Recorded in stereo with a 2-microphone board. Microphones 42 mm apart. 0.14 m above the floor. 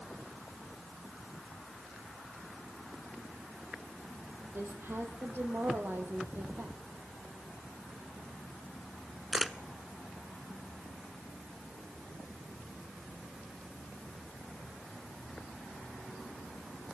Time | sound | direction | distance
4.5 | a woman speaking | 75° right (ahead or behind) | 4.5 m
9.3 | a camera shutter | 10° right (ahead or behind) | 0.7 m